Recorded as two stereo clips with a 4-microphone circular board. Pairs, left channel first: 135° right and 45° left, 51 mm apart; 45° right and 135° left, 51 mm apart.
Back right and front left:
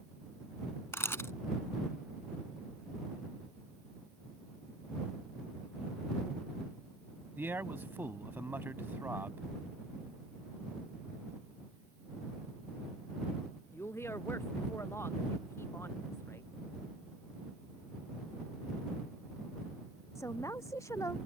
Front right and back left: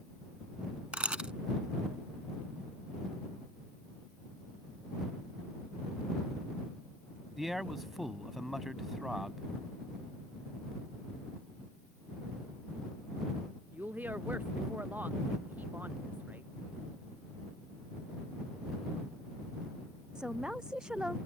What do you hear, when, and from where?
0.9 s a camera shutter: 160° right
7.4 s a man speaking: 45° left
13.7 s a woman speaking: 170° right
20.1 s a woman speaking: 150° right